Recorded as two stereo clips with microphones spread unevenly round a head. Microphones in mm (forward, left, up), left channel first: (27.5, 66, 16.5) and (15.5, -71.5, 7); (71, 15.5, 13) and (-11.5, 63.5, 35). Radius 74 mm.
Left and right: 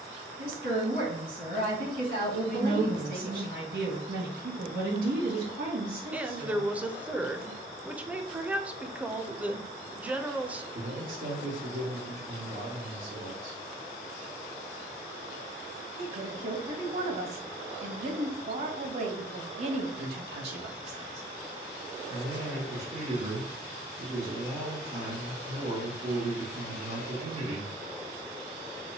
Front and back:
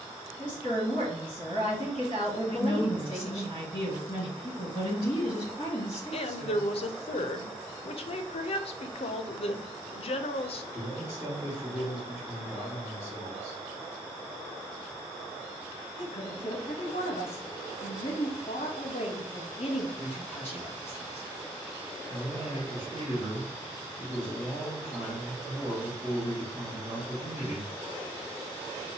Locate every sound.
0.4 s a woman speaking: 85° right, 2 m
2.5 s a woman speaking: 90° right, 2.5 m
6.1 s a woman speaking: 15° right, 0.5 m
10.7 s a man speaking: 125° right, 1.6 m
16.0 s a woman speaking: 55° right, 0.9 m
20.0 s a man speaking: 105° right, 1.3 m
22.1 s a man speaking: 140° right, 1.7 m